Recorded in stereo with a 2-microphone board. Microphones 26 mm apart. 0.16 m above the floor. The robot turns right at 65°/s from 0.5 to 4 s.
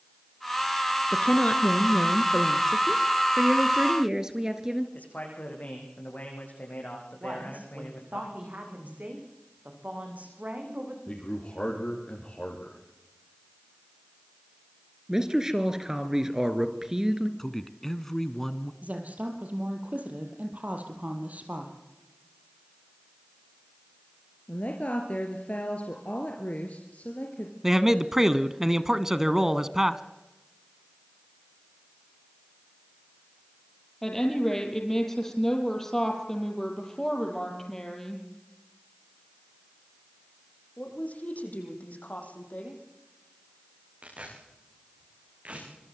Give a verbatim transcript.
The Connaught name known philosophy? For nearly thirty years, we have given. It's quite clear to me, from the way in which they made off, that they are Once, when unacquainted he with thought he had him safe, the fawn sprang over. They grew harder and harder. Mister Shaw's comedies are repeatedly quoted everyone. Zeb Stump was more inquisitive and paused upon this spot. When they got there, the fowls were all at roost, so they could. They have made the prelude, and the importance of their role has passed. At any rate, it makes us no worse off than we were before, remarked Mary. What was he to do with these costly things?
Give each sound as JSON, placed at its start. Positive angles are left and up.
{"t": 1.1, "sound": "a woman speaking", "azimuth_deg": 35, "distance_m": 2.0}
{"t": 3.4, "sound": "a woman speaking", "azimuth_deg": -65, "distance_m": 2.5}
{"t": 4.9, "sound": "a man speaking", "side_deg": 75, "distance_m": 9.0}
{"t": 7.2, "sound": "a woman speaking", "side_deg": -75, "distance_m": 8.5}
{"t": 11.1, "sound": "a man speaking", "side_deg": 55, "distance_m": 5.5}
{"t": 15.1, "sound": "a man speaking", "side_deg": -25, "distance_m": 2.5}
{"t": 17.4, "sound": "a man speaking", "side_deg": 15, "distance_m": 1.6}
{"t": 18.8, "sound": "a woman speaking", "side_deg": -75, "distance_m": 4.5}
{"t": 24.5, "sound": "a woman speaking", "side_deg": 65, "distance_m": 3.0}
{"t": 27.6, "sound": "a man speaking", "side_deg": -20, "distance_m": 1.1}
{"t": 34.0, "sound": "a woman speaking", "side_deg": 15, "distance_m": 5.5}
{"t": 40.8, "sound": "a woman speaking", "side_deg": 75, "distance_m": 7.5}
{"t": 44.0, "sound": "tearing paper", "side_deg": -60, "distance_m": 9.5}